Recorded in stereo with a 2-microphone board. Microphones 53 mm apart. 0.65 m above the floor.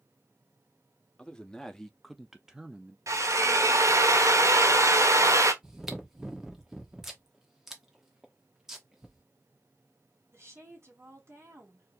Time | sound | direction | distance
1.2 | a man speaking | 15° left (ahead or behind) | 1.0 m
3.1 | a drill | 70° right (ahead or behind) | 0.9 m
5.6 | chewing | 5° right (ahead or behind) | 1.1 m
10.3 | a woman speaking | 55° right (ahead or behind) | 2.5 m